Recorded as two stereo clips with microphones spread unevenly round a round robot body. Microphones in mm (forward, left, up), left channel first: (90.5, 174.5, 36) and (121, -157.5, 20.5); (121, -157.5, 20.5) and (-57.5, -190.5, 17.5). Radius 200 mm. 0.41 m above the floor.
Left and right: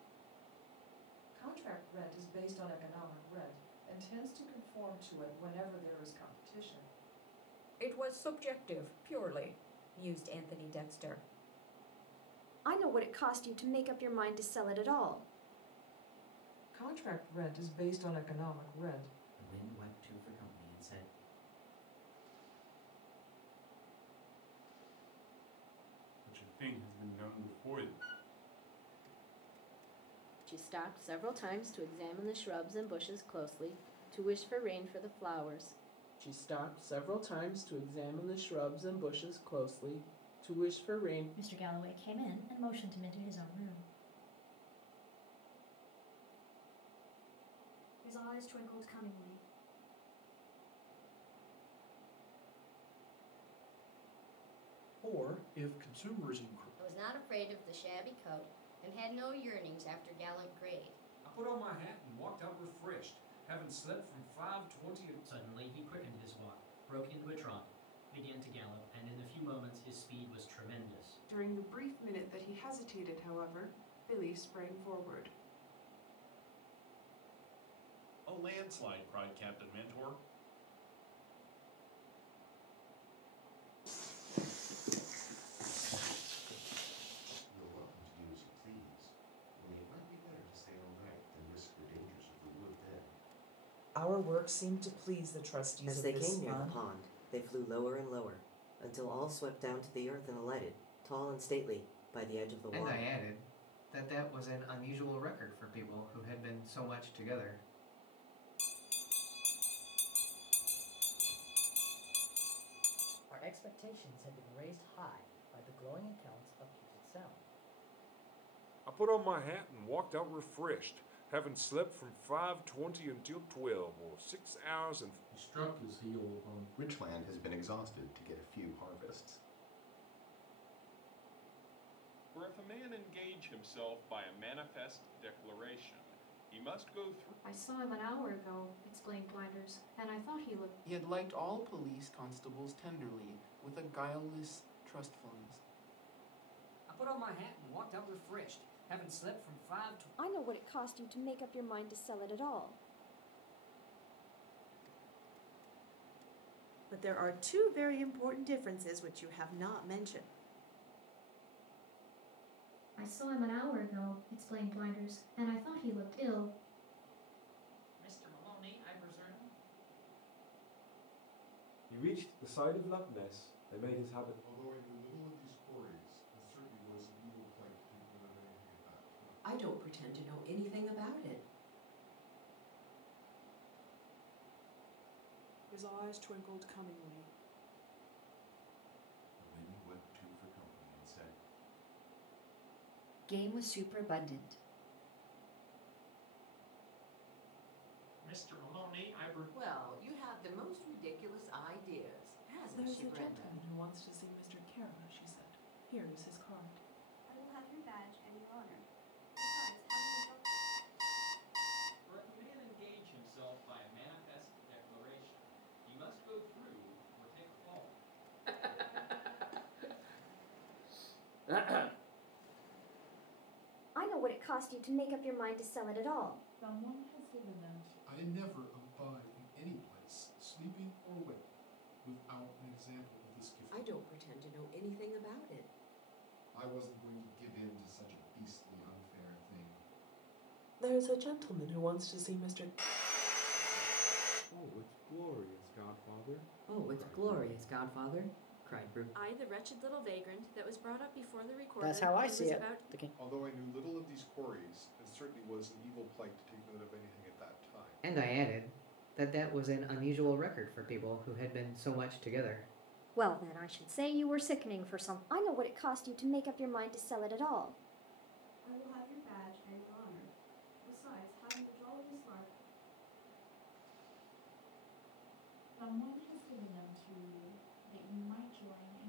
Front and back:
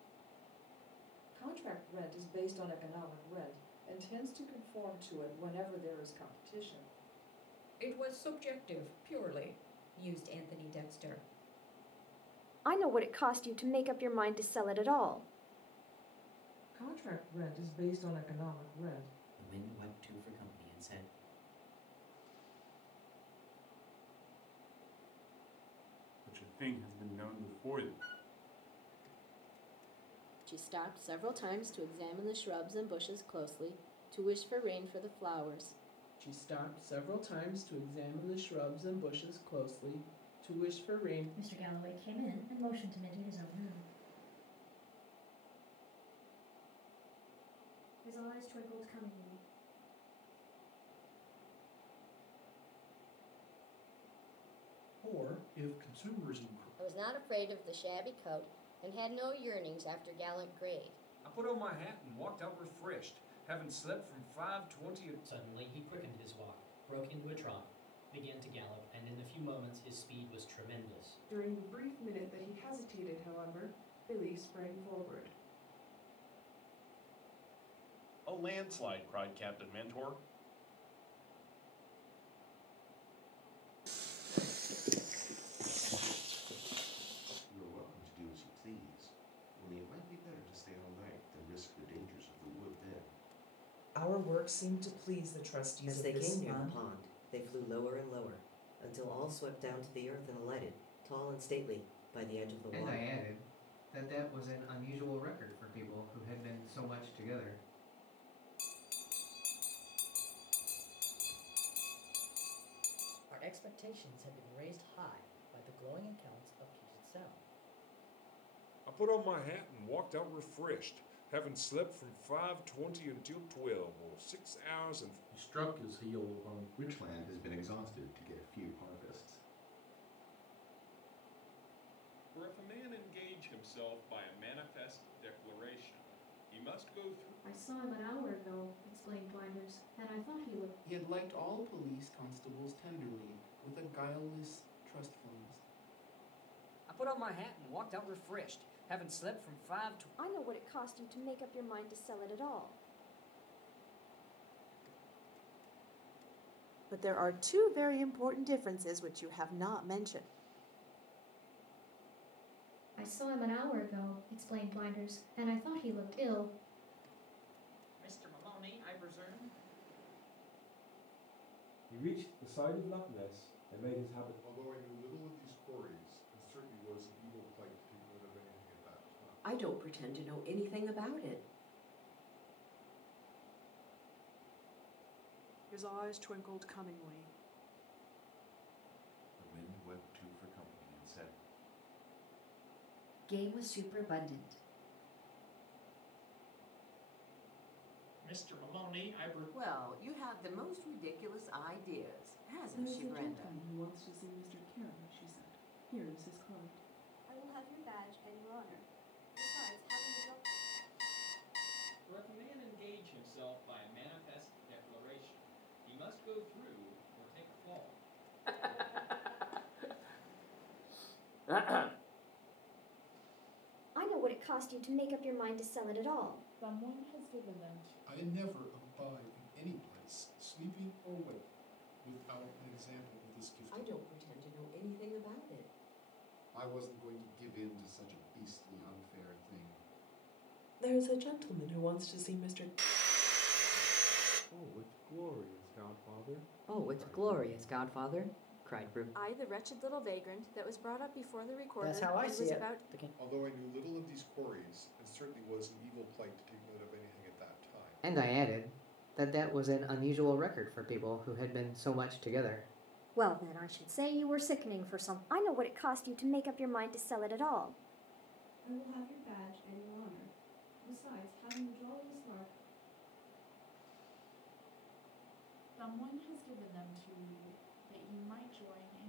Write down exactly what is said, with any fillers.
Contract rent is based on economic rent and tends to conform to it whenever there is competition. It was subjective, purely, mused Anthony Dexter. I know what it cost you to make up your mind to sell it at all. Contract rent is based on economic rent. The wind wiped two for company and said, such a thing has been known before you. She stopped several times to examine the shrubs and bushes closely, to wish for rain for the flowers. She stopped several times to examine the shrubs and bushes closely, to wish for rain. Mister Galloway came in and motioned him into his own room. His eyes twinkled cunningly. Or, if consumers increase. I was not afraid of the shabby coat and had no yearnings after gallant grade. I put on my hat and walked out refreshed, having slept from five twenty. Suddenly he quickened his walk, broke into a trot, began to gallop, and in a few moments his speed was tremendous. During the brief minute that he hesitated, however, Billy sprang forward. A landslide, cried Captain Mentor. You're welcome to do as you please, only it might be better to stay all night than risk the dangers of the wood bed. Our work seemed to please the trustees As of they this came near the pond, they flew lower and lower, until all swept down to the earth and alighted, tall and stately, by the edge of the water. And I added that that was an unusual record for people who had been so much together. Our expectations had been raised high by the glowing accounts of Puget Sound. I put on my hat and walked out refreshed, having slept from five twenty until twelve, or six hours and... He struck his heel upon... Richland has been exhausted to get a few harvests. For if a man engage himself by a manifest declaration, he must go through... I saw him an hour ago, exclaimed Blinders, and I thought he looked... He had liked all police constables tenderly, with a guileless trustfulness. I put on my hat and walked out refreshed, having slept from five to... I know what it cost you to make up your mind to sell it at all. But there are two very important differences which you have not mentioned. I saw him an hour ago, explained Blinders, and I thought he looked ill. Mister Maloney, I presume? He reached the side of Loch Ness and made his habit. Although I knew little of these quarries, it certainly was an evil plight to people who know anything about it. I don't pretend to know anything about it. His eyes twinkled cunningly. The wind wept too for company and said, game was superabundant. Mister Maloney, I... Well, you have the most ridiculous ideas, hasn't she, Brenda? There's a gentleman who wants to see Mister Carola, she said. Here is his card. I will have your badge and your honor. Besides, having a doctor... For if a man engage himself by a manifest declaration, he must go through or take a fall. I know what it cost you to make up your mind to sell it at all. Someone has given them. I never abide in any place, sleeping or waking, without an example of this gift. I don't pretend to know anything about it. I wasn't going to give in to such a beastly, unfair thing. There's a gentleman who wants to see Mister Oh, it's glorious, Godfather. Oh, it's glorious, Godfather. Cried Brooke. I, the wretched little vagrant that was brought up before the recorder. That's how I see it. About... Although I knew little of these quarries, it certainly was an evil plight to take note of anything at that time. And I added that that was an unusual record for people who had been so much together. Well, then I should say you were sickening for some... I know what it cost you to make up your mind to sell it at all. I will have your badge and your honor. Besides, having the jolliest lark... Someone has given them to you, that you might join in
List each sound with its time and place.
1.4 s a woman speaking: 115° right, 7.5 m
7.8 s a woman speaking: 10° left, 2.5 m
12.7 s a woman speaking: 90° right, 1.2 m
16.7 s a woman speaking: 95° left, 3 m
19.4 s a man speaking: 140° right, 3 m
26.3 s a man speaking: 95° right, 3.5 m
28.0 s a flute: 160° left, 0.9 m
30.5 s a woman speaking: 165° right, 1.0 m
36.2 s a woman speaking: 15° left, 1.7 m
41.4 s a woman speaking: 140° left, 2.5 m
48.0 s a woman speaking: 65° left, 2 m
55.0 s a man speaking: 35° left, 3 m
56.8 s a woman speaking: 110° right, 1.8 m
61.2 s a man speaking: 85° right, 6 m
65.2 s a man speaking: 125° right, 5.5 m
71.3 s a woman speaking: 95° left, 4 m
78.3 s a man speaking: 75° right, 2.5 m
83.9 s footsteps: 170° left, 0.7 m; by 87.4 s 105° right, 3 m
87.5 s a man speaking: 90° right, 6.5 m
94.0 s a woman speaking: 5° right, 1.9 m
95.9 s a man speaking: 15° left, 1.6 m
102.7 s a man speaking: 50° left, 4 m
108.6 s a bell: 25° left, 0.9 m
113.3 s a man speaking: straight behind, 1.5 m
118.9 s a man speaking: 5° right, 1.2 m
125.3 s a man speaking: 90° right, 6 m
126.8 s a man speaking: 60° left, 3.5 m
132.3 s a man speaking: straight ahead, 2.5 m
137.4 s a woman speaking: 85° left, 4 m
140.8 s a man speaking: 5° left, 2.5 m
146.9 s a man speaking: 75° right, 3 m
150.2 s a woman speaking: 35° left, 0.8 m
156.9 s a woman speaking: 110° right, 1.0 m
163.0 s a woman speaking: 140° right, 2 m
168.0 s a man speaking: 95° right, 6.5 m
171.9 s a man speaking: 75° left, 1.9 m
174.4 s a man speaking: 90° right, 6 m
179.4 s a woman speaking: 90° right, 5 m
185.7 s a woman speaking: 95° right, 1.0 m
189.4 s a man speaking: 90° right, 2.5 m
193.3 s a woman speaking: 35° left, 2 m
198.2 s a man speaking: 130° right, 5 m
199.5 s a woman speaking: 95° right, 3.5 m
202.7 s a woman speaking: 95° left, 4.5 m
207.3 s a woman speaking: 105° right, 4 m
209.4 s an alarm clock: 5° right, 1.7 m
212.1 s a man speaking: 135° right, 4.5 m
218.5 s laughter: 60° right, 1.2 m
223.9 s a woman speaking: straight behind, 1.7 m
226.6 s a woman speaking: 125° right, 2.0 m
228.1 s a man speaking: 130° right, 5 m
233.7 s a woman speaking: 55° left, 1.6 m
236.5 s a man speaking: 105° right, 6 m
240.8 s a woman speaking: 10° right, 2 m
242.8 s sawing: straight behind, 0.7 m
244.5 s a man speaking: 115° left, 1.0 m
246.7 s a man speaking: 85° right, 1.5 m
249.2 s a woman speaking: 60° right, 1.1 m
251.8 s a man speaking: 35° left, 1.0 m
253.2 s a man speaking: 170° right, 2 m
258.0 s a man speaking: 120° right, 1.0 m
263.2 s a woman speaking: 160° right, 0.7 m
265.3 s a woman speaking: 120° right, 0.8 m
268.6 s a woman speaking: 130° right, 5 m
271.5 s a finger snap: 70° left, 4.5 m
275.8 s a woman speaking: 85° right, 6.5 m